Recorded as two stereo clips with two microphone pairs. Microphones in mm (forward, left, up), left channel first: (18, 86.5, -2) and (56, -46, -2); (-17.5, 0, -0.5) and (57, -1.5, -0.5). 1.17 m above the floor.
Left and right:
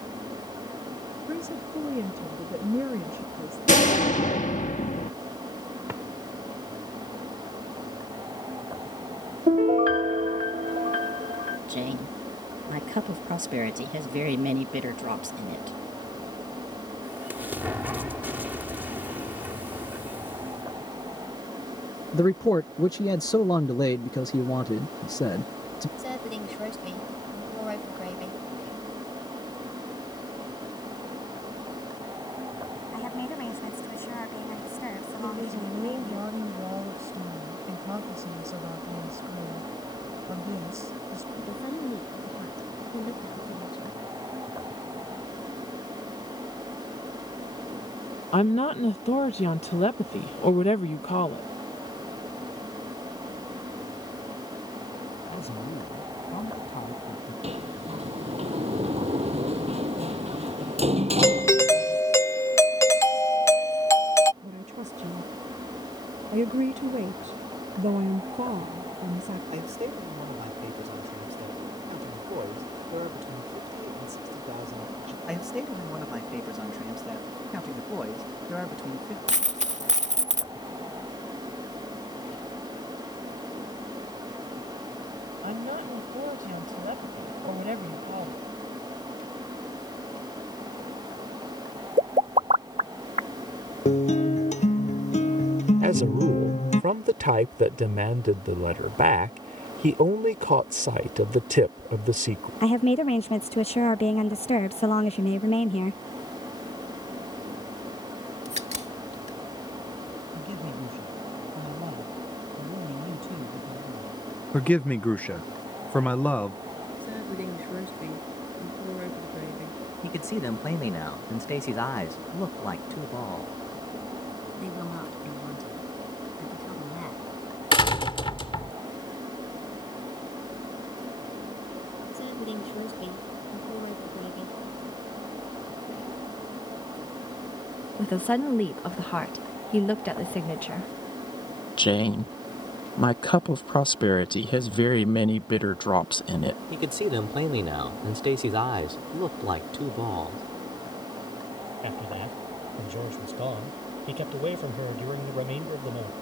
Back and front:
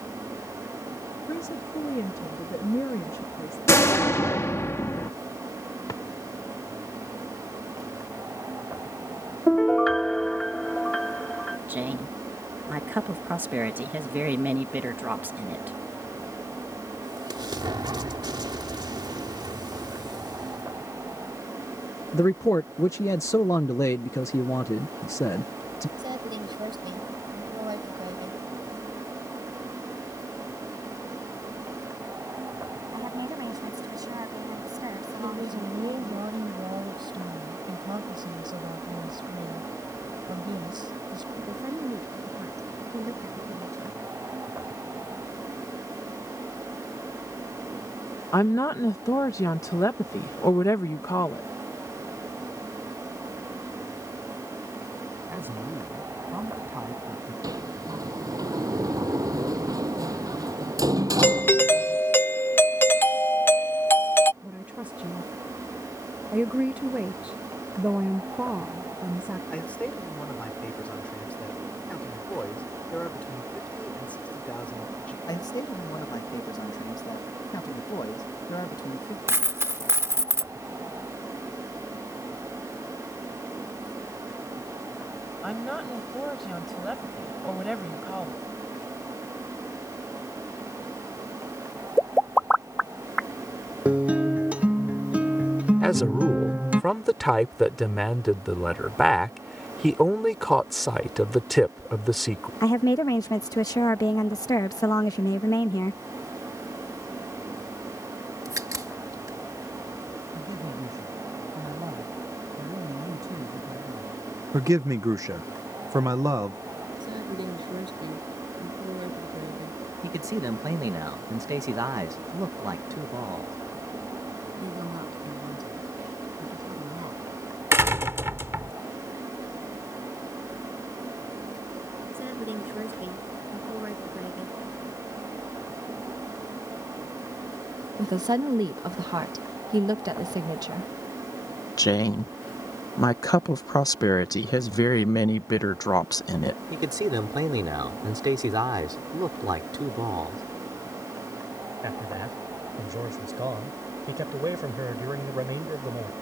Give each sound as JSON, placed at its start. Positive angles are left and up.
{"t": 1.3, "sound": "a woman speaking", "azimuth_deg": -145}
{"t": 3.7, "sound": "a door slam", "azimuth_deg": 130}
{"t": 5.9, "sound": "a drawer", "azimuth_deg": -145}
{"t": 9.5, "sound": "a piano", "azimuth_deg": -95}
{"t": 11.7, "sound": "a woman speaking", "azimuth_deg": -60}
{"t": 17.0, "sound": "an explosion", "azimuth_deg": 0}
{"t": 22.1, "sound": "a man speaking", "azimuth_deg": 155}
{"t": 26.0, "sound": "a woman speaking", "azimuth_deg": 15}
{"t": 32.9, "sound": "a woman speaking", "azimuth_deg": 30}
{"t": 35.2, "sound": "a woman speaking", "azimuth_deg": -5}
{"t": 41.4, "sound": "a woman speaking", "azimuth_deg": 45}
{"t": 48.3, "sound": "a woman speaking", "azimuth_deg": 140}
{"t": 55.3, "sound": "a man speaking", "azimuth_deg": 60}
{"t": 57.4, "sound": "a sliding door", "azimuth_deg": -35}
{"t": 61.2, "sound": "a doorbell", "azimuth_deg": 155}
{"t": 64.4, "sound": "a woman speaking", "azimuth_deg": -65}
{"t": 69.5, "sound": "a man speaking", "azimuth_deg": -110}
{"t": 75.3, "sound": "a man speaking", "azimuth_deg": -160}
{"t": 79.3, "sound": "a dropped coin", "azimuth_deg": -45}
{"t": 85.4, "sound": "a woman speaking", "azimuth_deg": -90}
{"t": 92.0, "sound": "a pop", "azimuth_deg": -95}
{"t": 93.8, "sound": "a guitar", "azimuth_deg": 70}
{"t": 95.8, "sound": "a man speaking", "azimuth_deg": -90}
{"t": 102.6, "sound": "a woman speaking", "azimuth_deg": 145}
{"t": 108.5, "sound": "a crack", "azimuth_deg": -40}
{"t": 110.3, "sound": "a man speaking", "azimuth_deg": -30}
{"t": 114.5, "sound": "a man speaking", "azimuth_deg": 30}
{"t": 117.0, "sound": "a woman speaking", "azimuth_deg": 5}
{"t": 120.0, "sound": "a man speaking", "azimuth_deg": 35}
{"t": 124.6, "sound": "a woman speaking", "azimuth_deg": 20}
{"t": 127.7, "sound": "a door slam", "azimuth_deg": 55}
{"t": 132.1, "sound": "a woman speaking", "azimuth_deg": 60}
{"t": 138.0, "sound": "a woman speaking", "azimuth_deg": 25}
{"t": 141.8, "sound": "a woman speaking", "azimuth_deg": 155}
{"t": 146.7, "sound": "a man speaking", "azimuth_deg": -25}
{"t": 151.8, "sound": "a man speaking", "azimuth_deg": -35}